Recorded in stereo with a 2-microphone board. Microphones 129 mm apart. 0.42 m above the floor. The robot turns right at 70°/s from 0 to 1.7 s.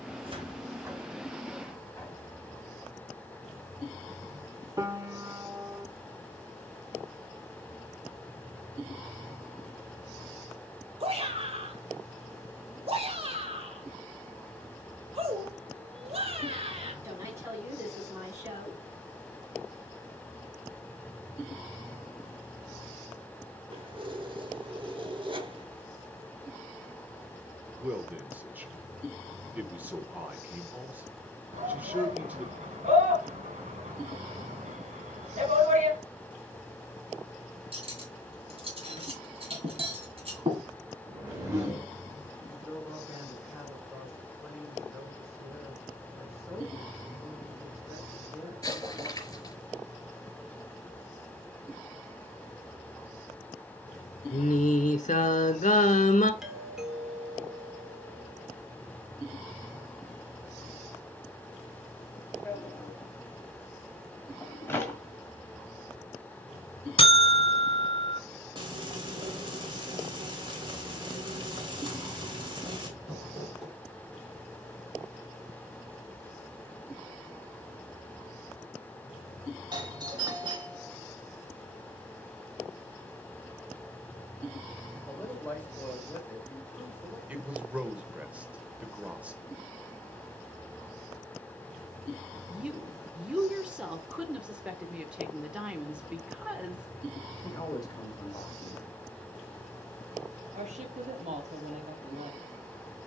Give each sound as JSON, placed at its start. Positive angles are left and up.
{"t": 0.1, "sound": "a cupboard door", "side_deg": -50, "distance_m": 1.9}
{"t": 4.8, "sound": "a piano", "side_deg": -25, "distance_m": 0.6}
{"t": 11.0, "sound": "a shout", "side_deg": -50, "distance_m": 1.8}
{"t": 17.0, "sound": "a woman speaking", "side_deg": -25, "distance_m": 4.0}
{"t": 23.7, "sound": "keys jangling", "side_deg": -40, "distance_m": 0.7}
{"t": 27.8, "sound": "a man speaking", "side_deg": -15, "distance_m": 0.9}
{"t": 31.5, "sound": "a shout", "side_deg": -75, "distance_m": 3.0}
{"t": 37.7, "sound": "cutlery clinking", "side_deg": -50, "distance_m": 2.0}
{"t": 41.1, "sound": "a whoosh", "side_deg": -20, "distance_m": 4.0}
{"t": 42.4, "sound": "a woman speaking", "side_deg": -10, "distance_m": 5.0}
{"t": 48.6, "sound": "an explosion", "side_deg": 25, "distance_m": 4.5}
{"t": 54.3, "sound": "singing", "side_deg": 80, "distance_m": 0.9}
{"t": 56.4, "sound": "a doorbell", "side_deg": -5, "distance_m": 1.2}
{"t": 62.5, "sound": "a drawer", "side_deg": 20, "distance_m": 1.6}
{"t": 67.0, "sound": "a buzzer", "side_deg": 45, "distance_m": 1.1}
{"t": 68.5, "sound": "frying", "side_deg": -40, "distance_m": 2.0}
{"t": 73.0, "sound": "crumpling", "side_deg": -5, "distance_m": 4.5}
{"t": 79.7, "sound": "a doorbell", "side_deg": -35, "distance_m": 1.4}
{"t": 85.1, "sound": "a man speaking", "side_deg": 15, "distance_m": 1.9}
{"t": 87.3, "sound": "a man speaking", "side_deg": -10, "distance_m": 1.1}
{"t": 92.5, "sound": "a woman speaking", "side_deg": -10, "distance_m": 0.9}
{"t": 97.4, "sound": "a man speaking", "side_deg": 30, "distance_m": 1.1}
{"t": 100.5, "sound": "a woman speaking", "side_deg": -65, "distance_m": 2.5}